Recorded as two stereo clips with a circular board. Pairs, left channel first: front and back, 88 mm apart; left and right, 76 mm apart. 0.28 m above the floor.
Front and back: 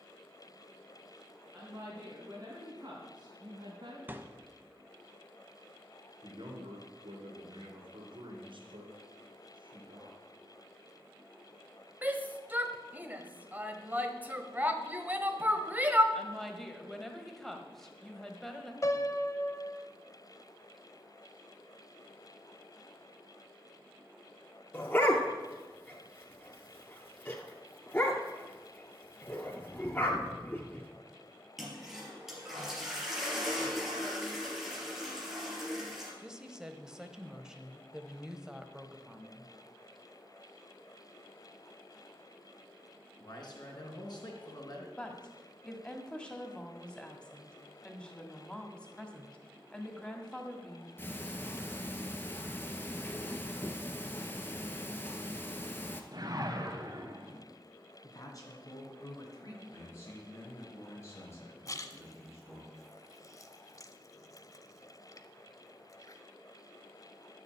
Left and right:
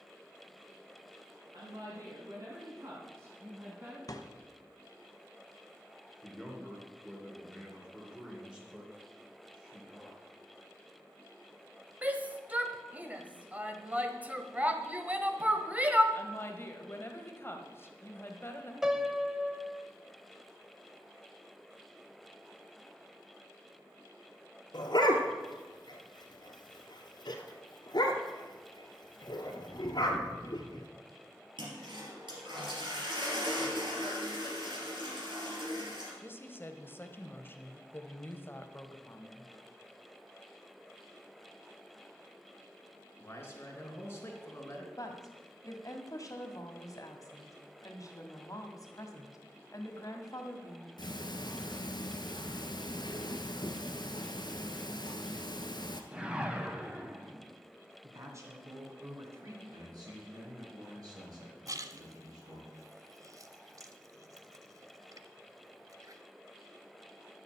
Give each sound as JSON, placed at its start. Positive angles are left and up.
{"t": 1.5, "sound": "a woman speaking", "azimuth_deg": -110, "distance_m": 3.0}
{"t": 4.1, "sound": "a thud", "azimuth_deg": 115, "distance_m": 0.9}
{"t": 6.2, "sound": "a man speaking", "azimuth_deg": -165, "distance_m": 3.5}
{"t": 12.0, "sound": "a shout", "azimuth_deg": -135, "distance_m": 1.3}
{"t": 16.1, "sound": "a woman speaking", "azimuth_deg": 85, "distance_m": 1.5}
{"t": 18.8, "sound": "a piano", "azimuth_deg": -10, "distance_m": 0.8}
{"t": 24.7, "sound": "a dog barking", "azimuth_deg": 65, "distance_m": 1.8}
{"t": 31.6, "sound": "a toilet flushing", "azimuth_deg": -95, "distance_m": 3.0}
{"t": 36.2, "sound": "a woman speaking", "azimuth_deg": 105, "distance_m": 1.0}
{"t": 43.2, "sound": "a man speaking", "azimuth_deg": 35, "distance_m": 2.5}
{"t": 45.0, "sound": "a woman speaking", "azimuth_deg": 75, "distance_m": 1.9}
{"t": 51.0, "sound": "ticking", "azimuth_deg": 65, "distance_m": 1.2}
{"t": 56.1, "sound": "a whoosh", "azimuth_deg": -165, "distance_m": 1.4}
{"t": 58.0, "sound": "a woman speaking", "azimuth_deg": -45, "distance_m": 3.0}
{"t": 59.7, "sound": "a man speaking", "azimuth_deg": -55, "distance_m": 5.0}
{"t": 61.7, "sound": "a splash", "azimuth_deg": -50, "distance_m": 0.7}